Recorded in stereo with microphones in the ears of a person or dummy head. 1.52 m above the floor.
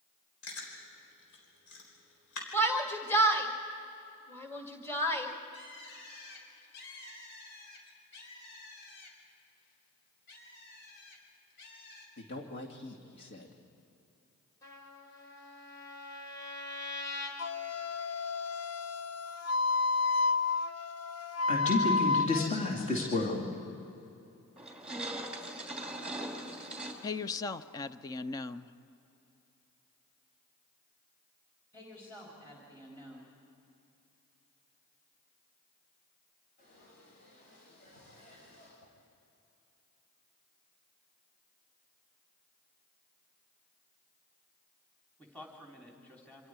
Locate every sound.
0.4 s chewing: 75° left (ahead or behind), 4 m
2.5 s a shout: 10° left (ahead or behind), 2.5 m
5.5 s a bird: 65° left (ahead or behind), 4.5 m
12.2 s a man speaking: 60° left (ahead or behind), 2.5 m
14.6 s a trumpet: 25° left (ahead or behind), 5 m
17.4 s a flute: 75° left (ahead or behind), 0.6 m
21.5 s a man speaking: 40° left (ahead or behind), 3 m
24.6 s crushing: 5° right (ahead or behind), 3 m
27.0 s a woman speaking: 20° left (ahead or behind), 0.6 m
31.7 s a woman speaking: 15° left (ahead or behind), 3.5 m
36.6 s frying: 50° left (ahead or behind), 9 m
38.8 s a whoosh: 60° left (ahead or behind), 6.5 m
45.2 s a man speaking: 5° left (ahead or behind), 3 m